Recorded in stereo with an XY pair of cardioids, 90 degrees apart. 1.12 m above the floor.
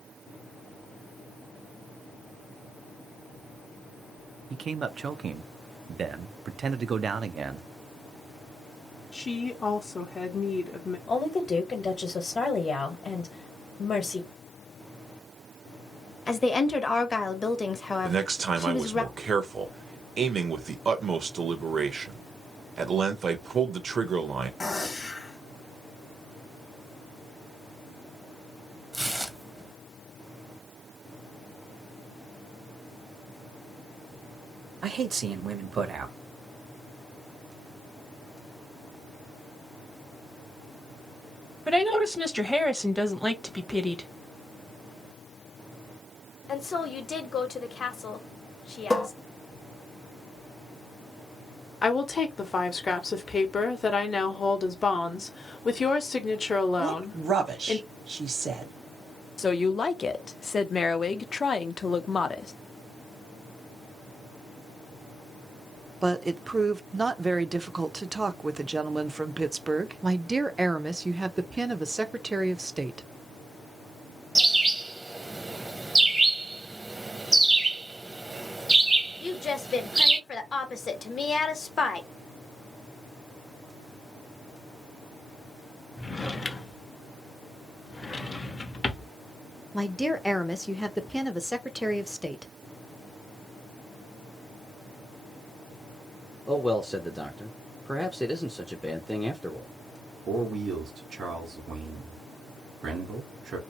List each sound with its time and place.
4.5 s a man speaking: 55° right, 0.5 m
9.1 s a woman speaking: 40° left, 0.8 m
11.1 s a woman speaking: 45° left, 1.1 m
16.3 s a woman speaking: 30° left, 0.9 m
18.0 s a man speaking: 50° right, 0.8 m
24.6 s a gunshot: 40° left, 1.3 m
28.9 s tearing paper: 10° right, 0.8 m
34.8 s a man speaking: 60° right, 0.9 m
41.7 s a woman speaking: 5° right, 0.8 m
46.5 s a woman speaking: 55° left, 1.0 m
48.9 s a cupboard door: 25° left, 0.9 m
51.8 s a woman speaking: 40° left, 0.9 m
56.8 s a woman speaking: 65° right, 1.2 m
59.4 s a woman speaking: 40° left, 0.6 m
66.0 s a woman speaking: 30° right, 0.6 m
70.0 s a woman speaking: 25° right, 0.6 m
74.3 s a bird: 25° right, 0.8 m
79.2 s a woman speaking: 50° left, 1.0 m
86.0 s a drawer: 30° left, 0.8 m
89.7 s a woman speaking: straight ahead, 0.6 m
96.5 s a man speaking: straight ahead, 0.6 m
100.3 s a man speaking: 65° right, 1.2 m